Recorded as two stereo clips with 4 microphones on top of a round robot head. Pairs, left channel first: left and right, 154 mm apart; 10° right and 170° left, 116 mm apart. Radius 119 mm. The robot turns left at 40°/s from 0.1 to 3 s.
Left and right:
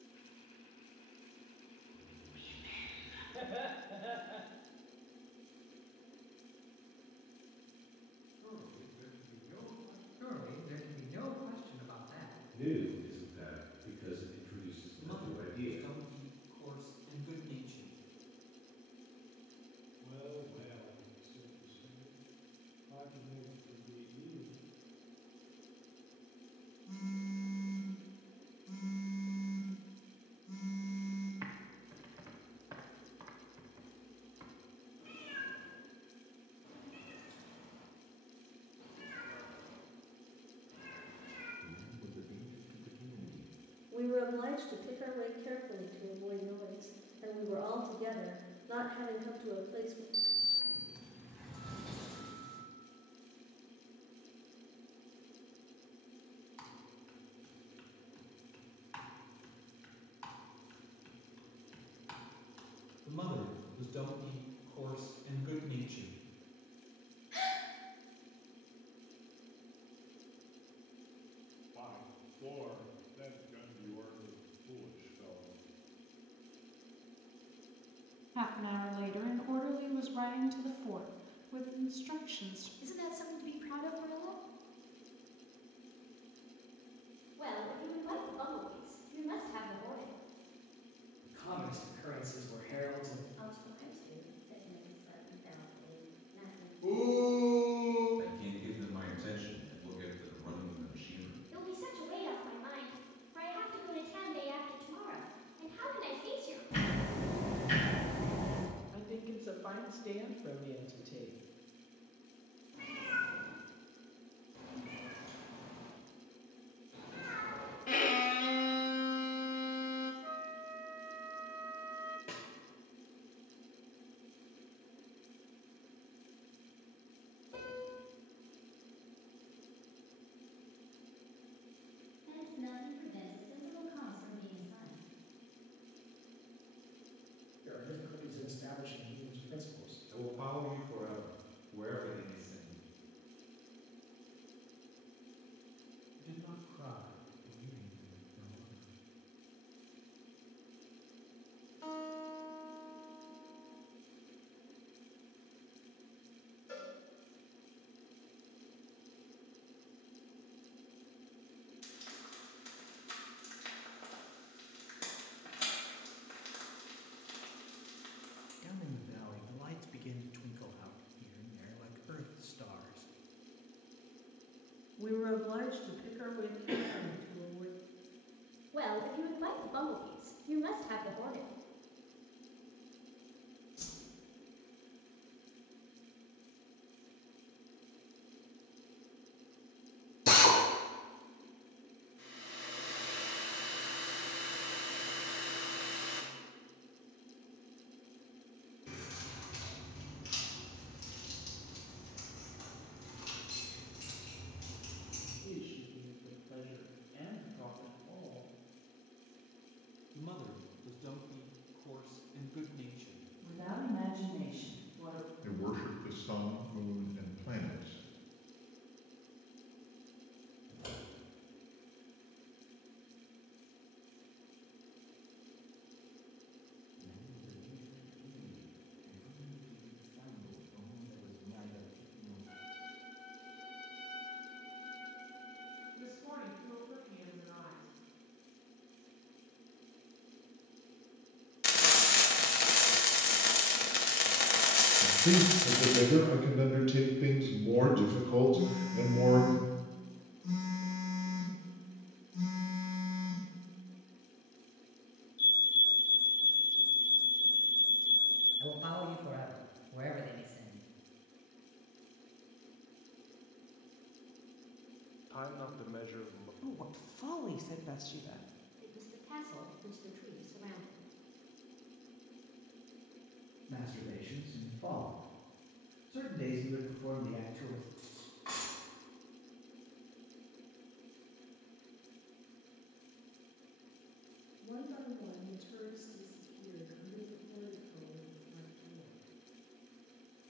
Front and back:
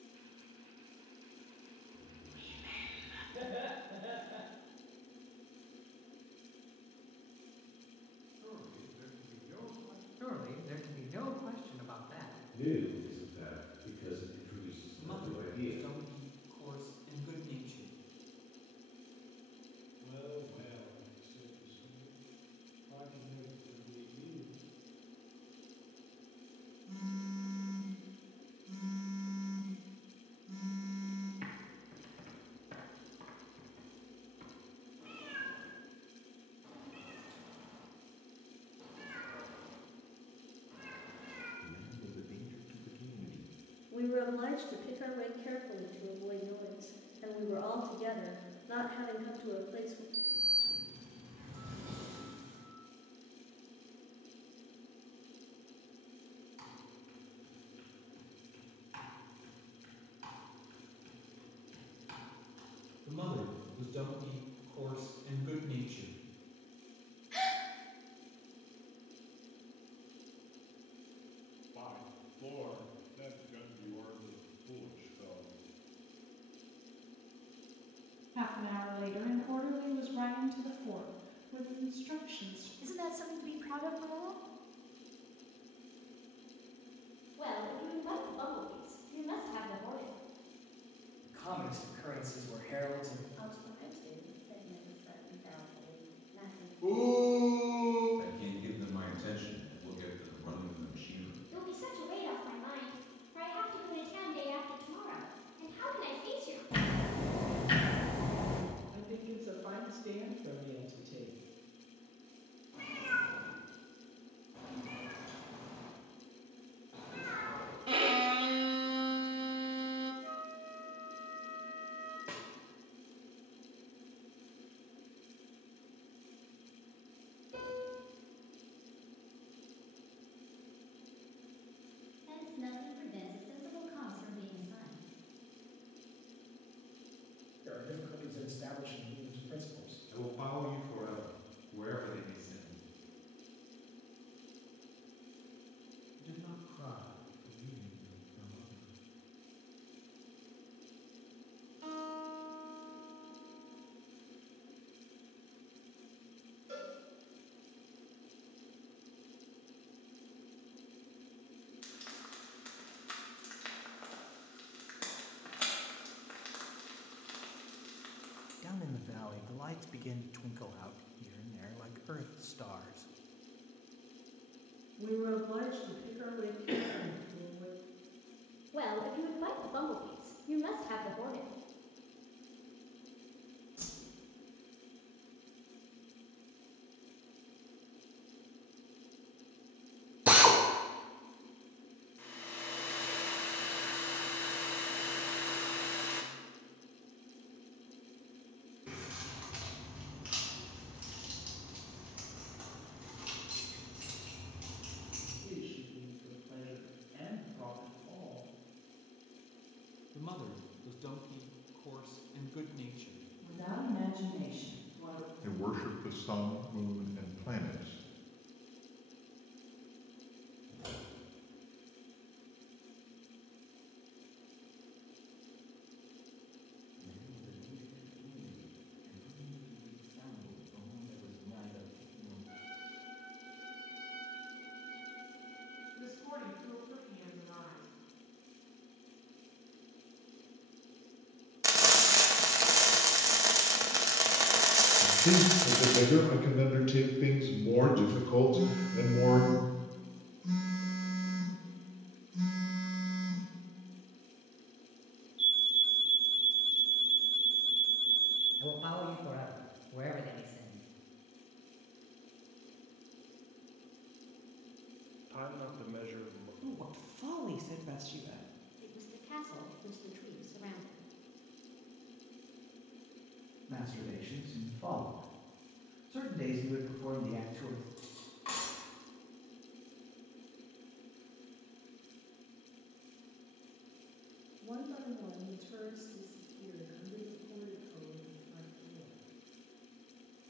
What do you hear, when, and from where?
1.9 s whispering: 130° left, 2.5 m; by 3.2 s 90° left, 2.5 m
3.3 s laughter: 170° right, 0.8 m
8.4 s a man speaking: 115° left, 3 m
10.2 s a man speaking: 70° left, 1.5 m
12.5 s a man speaking: straight ahead, 1.9 m
15.0 s a man speaking: 30° left, 2 m
20.0 s a man speaking: 20° right, 2.5 m
26.9 s a phone buzzing: 155° left, 1.5 m
31.4 s typing on a keyboard: 155° right, 0.5 m
35.0 s a cat meowing: 100° left, 0.8 m
41.6 s a man speaking: 25° right, 0.6 m
43.9 s a woman speaking: 20° right, 0.7 m
50.1 s a sliding door: straight behind, 1.1 m
56.6 s typing on a keyboard: 170° left, 1.5 m
63.0 s a man speaking: 145° left, 3 m
67.3 s a gasp: 75° left, 1.2 m
71.8 s a man speaking: 5° left, 0.9 m
78.3 s a woman speaking: 155° right, 0.8 m
82.8 s a woman speaking: 105° left, 0.8 m
87.4 s a woman speaking: 20° left, 3 m
91.2 s a man speaking: 60° left, 3 m
93.3 s a woman speaking: 40° left, 2.5 m
96.8 s a shout: 55° left, 1.2 m
98.2 s a man speaking: 5° right, 2.5 m
101.5 s a woman speaking: 5° right, 1.6 m
106.7 s ticking: 35° left, 1.5 m
108.9 s a woman speaking: 165° left, 1.2 m
112.7 s a cat meowing: 50° left, 2.5 m
117.9 s a violin: 125° left, 0.6 m
120.2 s a flute: 170° right, 0.9 m
122.3 s a snare drum: 110° left, 0.7 m
127.5 s a piano: 155° left, 2.5 m
132.3 s a woman speaking: 80° left, 1.8 m
137.7 s a man speaking: 65° left, 3 m
140.1 s a man speaking: 15° right, 0.8 m
146.2 s a man speaking: 40° right, 1.7 m
151.8 s a guitar: 165° left, 1.2 m
156.7 s a cowbell: 160° left, 2.5 m
161.8 s frying: 60° left, 0.9 m
168.6 s a man speaking: 60° left, 0.6 m
175.0 s a woman speaking: 170° left, 1.6 m
176.7 s a cough: 20° right, 2.0 m
178.7 s a woman speaking: 55° right, 0.6 m
183.8 s a whoosh: 100° left, 1.1 m
190.3 s a drill: 100° left, 0.7 m
192.2 s a hair dryer: 60° left, 0.7 m
198.9 s keys jangling: 95° left, 1.8 m
205.4 s a woman speaking: 110° left, 2.5 m
210.1 s a man speaking: 30° left, 0.7 m
213.4 s a woman speaking: 25° right, 3 m
215.4 s a man speaking: 60° left, 1.1 m
220.7 s scissors: 120° left, 2.5 m
227.0 s a man speaking: 50° left, 2.5 m
232.5 s a trumpet: 170° left, 3 m
236.0 s a woman speaking: 30° right, 1.7 m
241.6 s frying: 110° left, 0.7 m
245.0 s a man speaking: 30° right, 0.9 m
248.5 s a phone buzzing: 90° left, 3.5 m
255.4 s a fire alarm: 90° left, 2 m
258.6 s a man speaking: 45° right, 0.7 m
265.3 s a man speaking: 150° left, 0.6 m
266.6 s a woman speaking: 150° left, 0.5 m
268.8 s a woman speaking: 15° right, 1.0 m
273.7 s a man speaking: 85° left, 2.5 m
278.0 s cutlery clinking: 20° left, 1.1 m
284.6 s a woman speaking: 110° left, 1.8 m